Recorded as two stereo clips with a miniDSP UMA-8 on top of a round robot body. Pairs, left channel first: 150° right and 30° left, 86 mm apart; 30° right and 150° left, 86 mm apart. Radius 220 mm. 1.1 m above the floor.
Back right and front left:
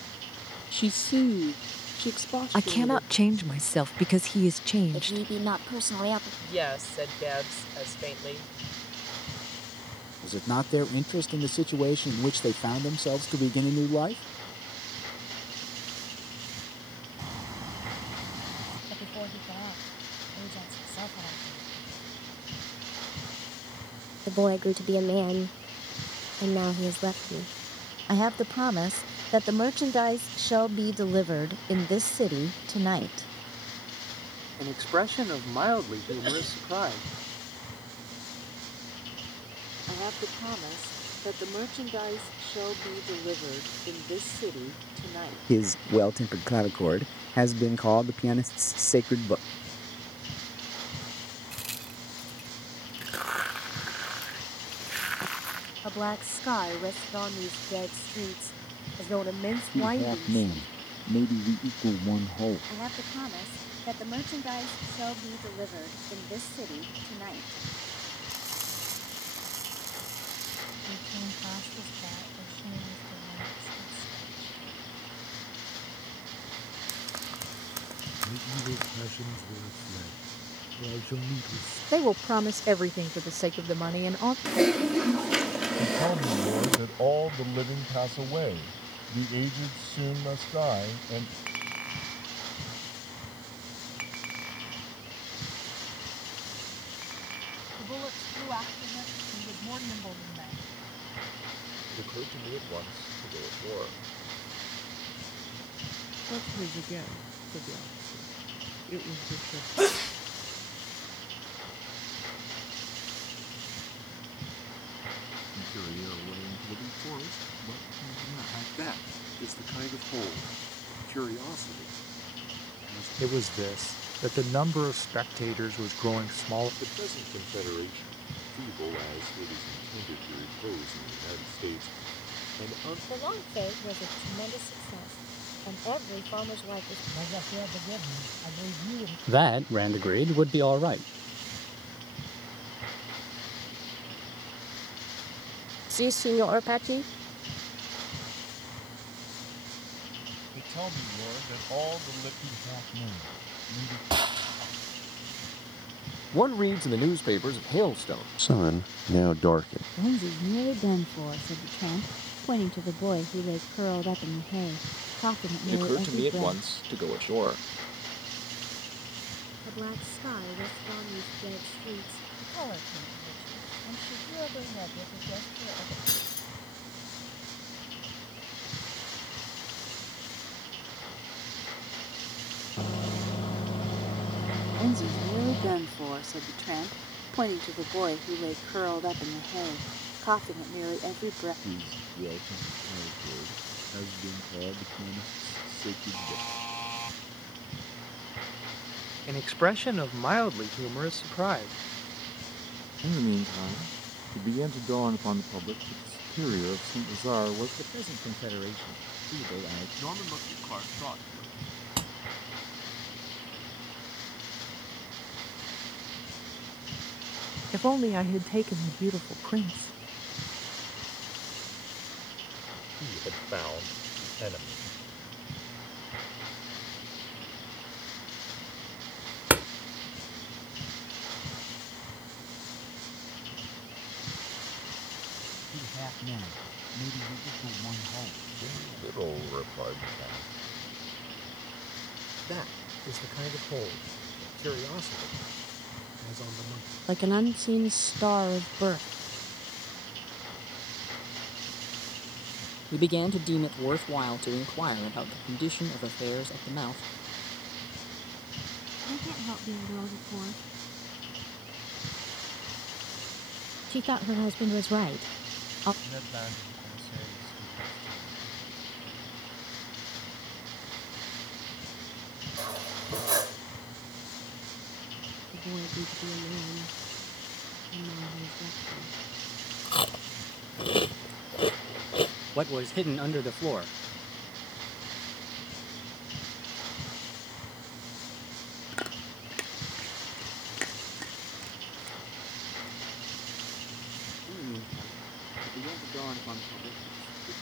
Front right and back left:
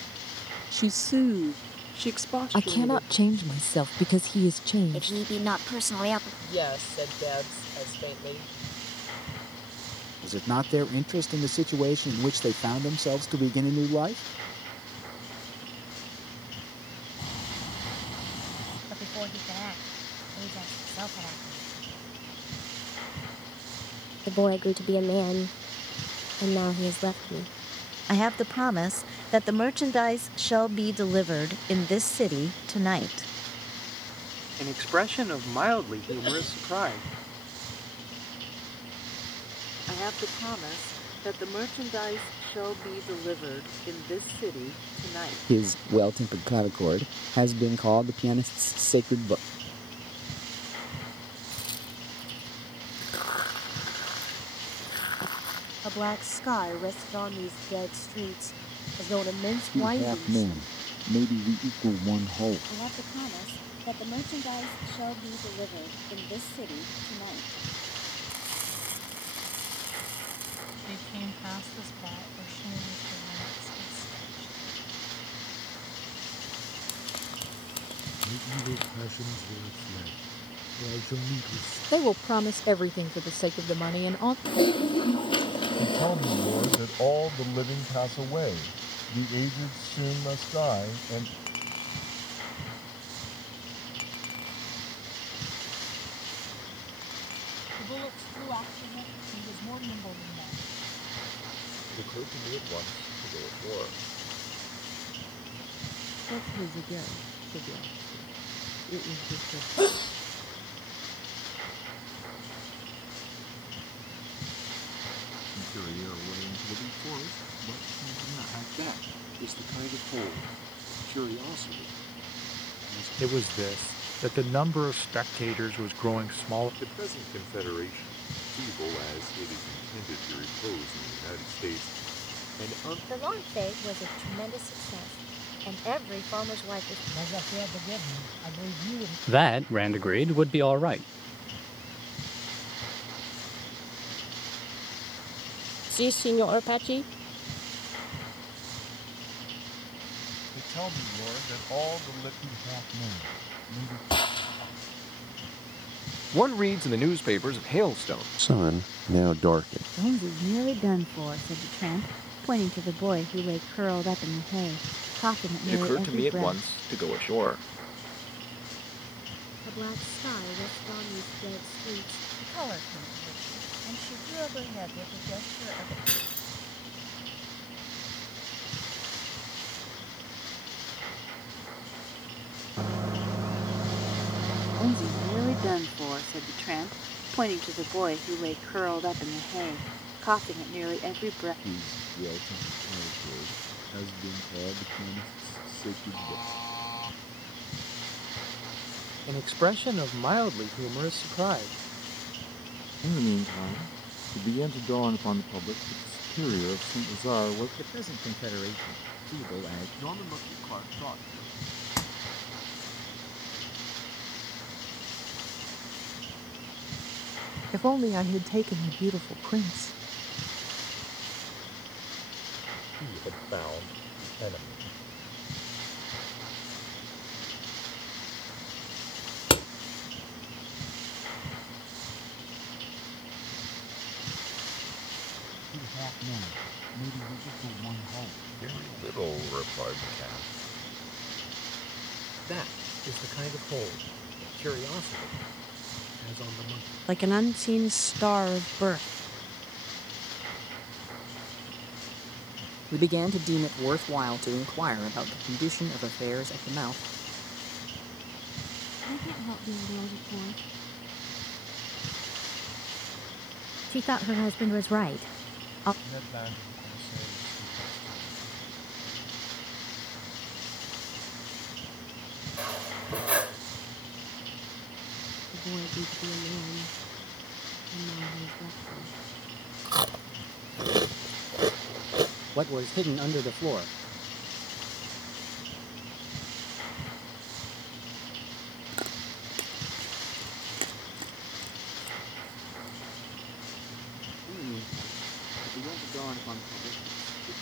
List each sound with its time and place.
0.7 s a woman speaking: 165° right; by 3.5 s 95° right
2.5 s a woman speaking: 65° right
4.9 s a woman speaking: 60° left
6.4 s a woman speaking: 60° right
10.2 s a man speaking: 170° right
17.2 s a bird: 20° right
18.9 s a woman speaking: 135° right
24.3 s a woman speaking: straight ahead
28.1 s a woman speaking: 65° left
34.6 s a man speaking: 70° left
36.1 s a sneeze: 5° right
39.9 s a woman speaking: 40° left
45.5 s a man speaking: 150° left
51.5 s a crack: 55° right
55.8 s a woman speaking: 85° right
59.7 s a man speaking: 160° right
62.7 s a woman speaking: 30° right
68.3 s frying: 85° left
70.9 s a woman speaking: 55° left
76.9 s frying: 25° right
78.2 s a man speaking: 85° right
81.9 s a woman speaking: 10° right
84.5 s typing on a keyboard: 55° right
85.8 s a man speaking: 5° left
91.5 s a clink: 45° right
97.8 s a woman speaking: 45° right
101.9 s a man speaking: 5° right
106.3 s a woman speaking: 80° right
109.8 s a sneeze: 60° right
115.5 s a man speaking: 95° right
118.8 s a man speaking: 150° left
123.2 s a man speaking: 80° left
126.8 s a man speaking: 35° left
133.1 s a woman speaking: 125° right
137.1 s a man speaking: 50° left
139.3 s a man speaking: 65° left
145.9 s a man speaking: 20° right
150.6 s a man speaking: 20° left
152.4 s a man speaking: 135° right
154.1 s a gunshot: straight ahead
156.3 s a man speaking: 110° right
158.4 s a man speaking: straight behind
160.0 s a woman speaking: 135° right
165.7 s a man speaking: 40° left
169.7 s a woman speaking: 5° left
172.4 s a woman speaking: 120° right
176.1 s breaking glass: 105° right
182.8 s a microwave: 155° right
184.7 s a woman speaking: 75° left
191.6 s a man speaking: straight ahead
196.1 s a buzzer: 80° right
199.3 s a man speaking: 130° left
203.0 s a man speaking: straight ahead
207.8 s a man speaking: 15° left
210.0 s a man speaking: 65° right
212.0 s a door slam: 25° left
217.7 s a woman speaking: 100° left
223.0 s a man speaking: 60° right
229.5 s a door slam: 40° right
235.7 s a man speaking: 80° right
238.6 s a man speaking: 65° left
242.5 s a man speaking: 80° left
247.1 s a woman speaking: 65° left
252.9 s a man speaking: 160° right
259.1 s a woman speaking: 40° right
263.9 s a woman speaking: 40° left
266.0 s a man speaking: 5° right
272.6 s cutlery clinking: 75° left
275.5 s a woman speaking: 15° left
279.9 s chewing: 165° right
282.6 s a man speaking: 115° left
288.9 s chewing: 130° left
294.5 s a man speaking: 90° right